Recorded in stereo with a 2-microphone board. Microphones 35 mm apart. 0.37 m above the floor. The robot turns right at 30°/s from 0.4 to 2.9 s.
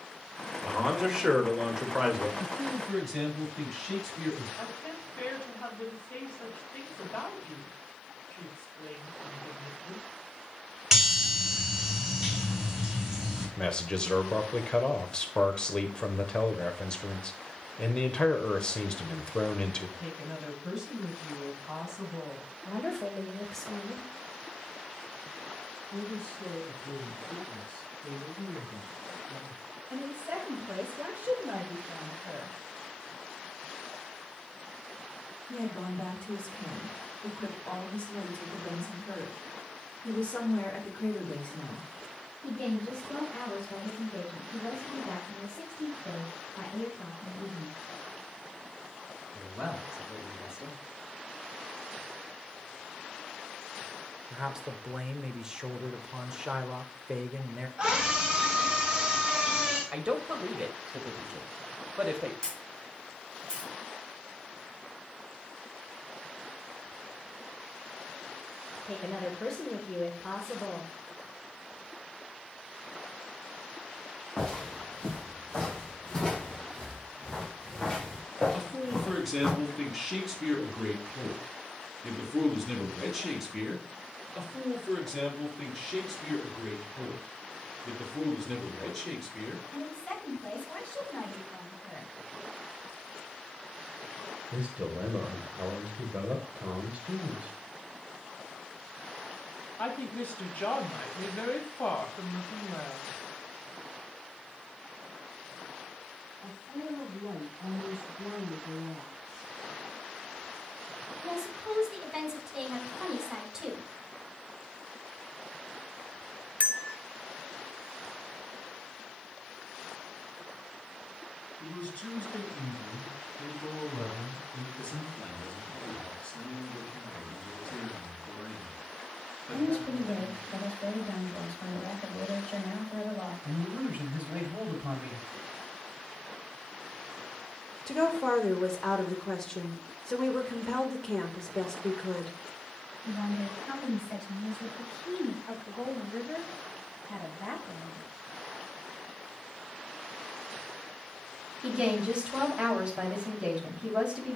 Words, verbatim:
The Hans are sure to launch reprisal. Who, for example, thinks Shakespeare is... I can't bear to have them say such things about you, she exclaimed indignantly. Messages are abruptly cut off. Sparks leap from the telegraph instruments, and the entire Earth seems to have been thrown into... Take another person with you if possible. Wonderful, you explained. Who was so doing fitness? They will be again. And in the second place, why shouldn't I be found with her? He had gone back to his camp, equipped all his loads with the Benson herd. He was somewhere at the crater base now. He gained just twelve hours by his engagement. He was to be back on the sixteenth day by eight o'clock in the evening. Very well, said Lady Russell. Perhaps the blame may be shouldered upon Shylock, Fagin, and their... I don't believe it, said the teacher. But if they... Take another person with you if possible. A fool, for example, thinks Shakespeare a great poet. If the fool has never read Shakespeare... A fool, for example, thinks Shakespeare a great poet. If the fool has never read Shakespeare... And in the second place, why shouldn't I be found with her? This dilemma empowers develop Tom's dreams. I think Mister John might be very far from looking well. A flare of light almost blinded her eyes. And I suppose the events of today have a funny side, too. It was Tuesday evening, April eleventh, Lucas and Flanders and Halifax, leaning looking over the clearing of the rain. It was pretty big, but I faded downwards from the wreck of literature now forever lost. An illusion has laid hold upon me. To go farther was out of the question, so we were compelled to camp as best we could. He wondered how many such meals would the king of the Golden River had evaporated. He gained just twelve hours by this engagement. He was to be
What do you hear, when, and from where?
0.6 s a man speaking: 15° right (ahead or behind), 1.4 m; by 2.3 s 25° right (ahead or behind), 1.4 m
2.4 s a man speaking: 5° right (ahead or behind), 3.5 m; by 4.5 s 10° left (ahead or behind), 3.5 m
4.6 s a woman speaking: 65° left (ahead or behind), 2.5 m
10.9 s a chime: 10° right (ahead or behind), 4.5 m
13.6 s a man speaking: 25° left (ahead or behind), 1.1 m
20.0 s a woman speaking: 5° right (ahead or behind), 3.5 m
22.6 s a woman speaking: 10° left (ahead or behind), 1.2 m
25.9 s a man speaking: 45° left (ahead or behind), 5.5 m
29.9 s a woman speaking: 50° right (ahead or behind), 1.9 m
35.5 s a woman speaking: 40° left (ahead or behind), 4 m
42.4 s a woman speaking: 30° left (ahead or behind), 4.5 m
49.3 s a man speaking: 20° right (ahead or behind), 3 m
54.3 s a man speaking: 20° right (ahead or behind), 0.8 m
57.8 s a scream: 25° right (ahead or behind), 2.5 m
59.9 s a man speaking: 30° right (ahead or behind), 1.3 m
62.4 s a camera shutter: 25° left (ahead or behind), 3.5 m
68.8 s a woman speaking: 15° left (ahead or behind), 1.1 m
74.4 s footsteps: 20° left (ahead or behind), 5 m; by 79.5 s 15° left (ahead or behind), 2.5 m
78.5 s a man speaking: 5° right (ahead or behind), 3 m
84.3 s a man speaking: 10° left (ahead or behind), 5 m
89.7 s a woman speaking: 35° left (ahead or behind), 4 m
94.5 s a man speaking: 45° right (ahead or behind), 1.2 m
99.8 s a woman speaking: 60° left (ahead or behind), 1.8 m
106.4 s a woman speaking: 5° left (ahead or behind), 2.5 m
111.2 s a woman speaking: 15° right (ahead or behind), 2.5 m
116.6 s a bell: 35° left (ahead or behind), 0.8 m
121.6 s a man speaking: 45° left (ahead or behind), 5 m
124.8 s a man speaking: 45° left (ahead or behind), 2 m
129.5 s a woman speaking: 45° left (ahead or behind), 5 m
133.4 s a man speaking: 55° right (ahead or behind), 2.5 m
137.9 s a woman speaking: 15° left (ahead or behind), 1.2 m
143.0 s a woman speaking: 20° left (ahead or behind), 4.5 m
144.8 s a woman speaking: 25° left (ahead or behind), 2.5 m
151.6 s a woman speaking: 30° right (ahead or behind), 2.5 m